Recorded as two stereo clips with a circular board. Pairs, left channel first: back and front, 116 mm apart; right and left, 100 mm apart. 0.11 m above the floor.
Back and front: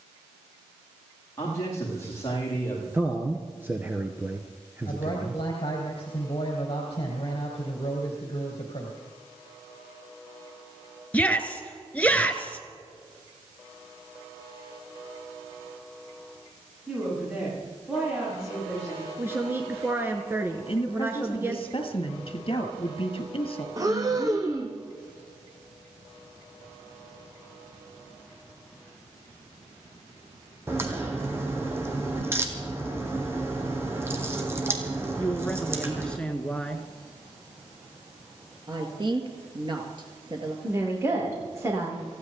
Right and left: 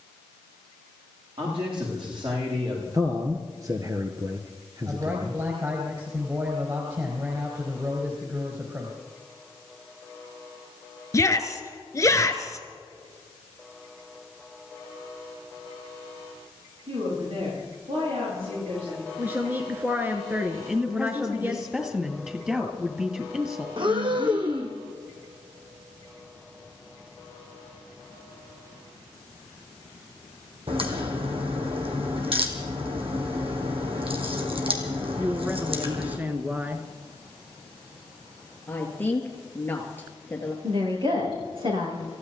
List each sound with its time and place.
1.4 s a man speaking: 120° left, 8.5 m; by 2.8 s 115° left, 9.5 m
2.9 s a man speaking: 60° left, 1.3 m
4.8 s a man speaking: 145° left, 4.5 m
11.1 s a shout: 115° right, 1.7 m
16.9 s a woman speaking: 80° left, 9.5 m
19.2 s a woman speaking: 45° left, 1.4 m
20.6 s a woman speaking: 170° left, 2 m
23.8 s breathing: 55° left, 1.6 m
30.7 s a crack: 65° left, 2.5 m
35.2 s a man speaking: 115° left, 1.2 m
38.7 s a woman speaking: 25° right, 2.5 m
40.6 s a woman speaking: 60° left, 7 m